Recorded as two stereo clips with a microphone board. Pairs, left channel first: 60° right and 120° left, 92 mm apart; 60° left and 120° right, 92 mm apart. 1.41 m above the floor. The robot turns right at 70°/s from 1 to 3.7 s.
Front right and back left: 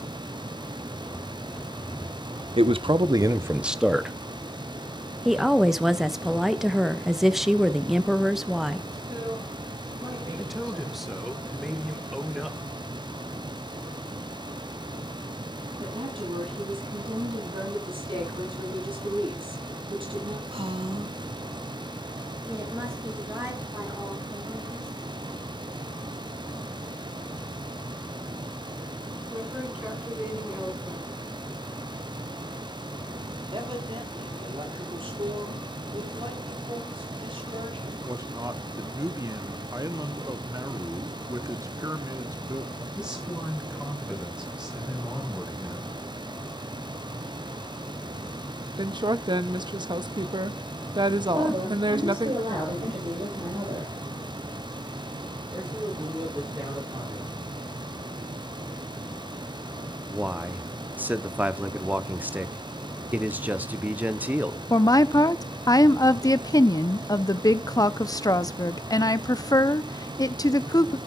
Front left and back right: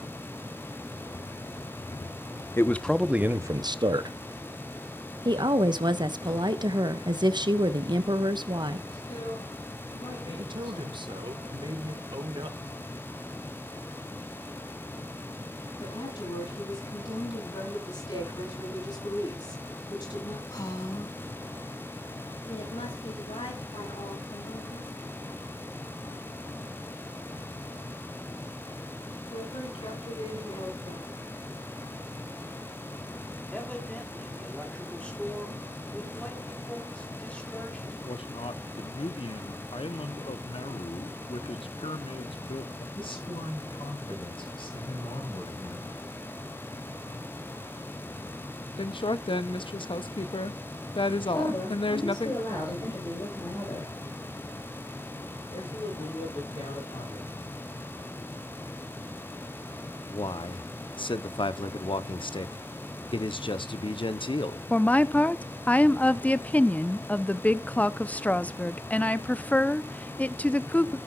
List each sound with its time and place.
2.6 s a man speaking: 125° left, 0.7 m; by 4.2 s 160° right, 0.7 m
5.2 s a woman speaking: 155° right, 0.9 m
8.9 s a man speaking: 75° left, 7.5 m
10.4 s a man speaking: 150° right, 1.4 m
15.8 s a woman speaking: 95° left, 8 m
20.5 s a woman speaking: 105° left, 2.5 m
22.4 s a woman speaking: 60° left, 2.5 m
29.3 s a woman speaking: 50° left, 6 m
33.5 s a man speaking: 135° left, 4 m
38.0 s a man speaking: 65° left, 0.8 m
43.0 s a man speaking: 40° left, 5.5 m
48.8 s a woman speaking: 85° left, 0.7 m
51.3 s a woman speaking: 110° left, 6.5 m
55.5 s a man speaking: 65° left, 9 m
60.1 s a man speaking: 50° left, 0.7 m
64.7 s a woman speaking: 15° right, 0.6 m